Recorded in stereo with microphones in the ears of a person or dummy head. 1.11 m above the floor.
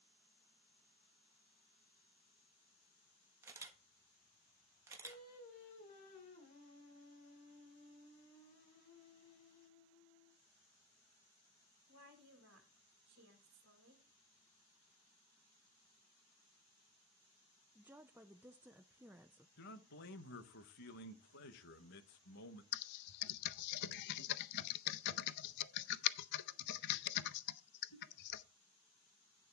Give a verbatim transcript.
Why do you rock? She asked slowly. Judged by the distant appearance of... Do not blame her for feeling pleasure amidst moments.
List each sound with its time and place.
3.4 s a camera shutter: 15° right (ahead or behind), 1.4 m
5.0 s singing: 45° left (ahead or behind), 2.5 m
11.9 s a woman speaking: 60° right (ahead or behind), 1.7 m
17.8 s a woman speaking: 10° right (ahead or behind), 0.7 m
19.6 s a man speaking: 55° left (ahead or behind), 0.8 m
22.7 s typing on a keyboard: 65° left (ahead or behind), 0.5 m